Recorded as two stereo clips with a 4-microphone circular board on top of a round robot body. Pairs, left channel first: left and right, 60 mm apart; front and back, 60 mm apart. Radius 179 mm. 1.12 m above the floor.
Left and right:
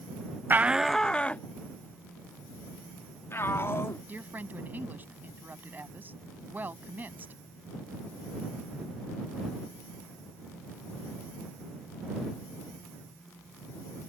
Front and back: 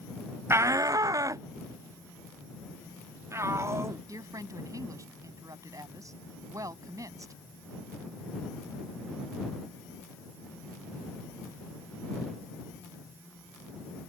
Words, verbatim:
Ah! Oh. Dear friend to an Englishman, interrupted Apis. Well commenced.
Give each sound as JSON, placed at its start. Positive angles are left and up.
{"t": 0.5, "sound": "a shout", "azimuth_deg": -140}
{"t": 4.1, "sound": "a woman speaking", "azimuth_deg": -150}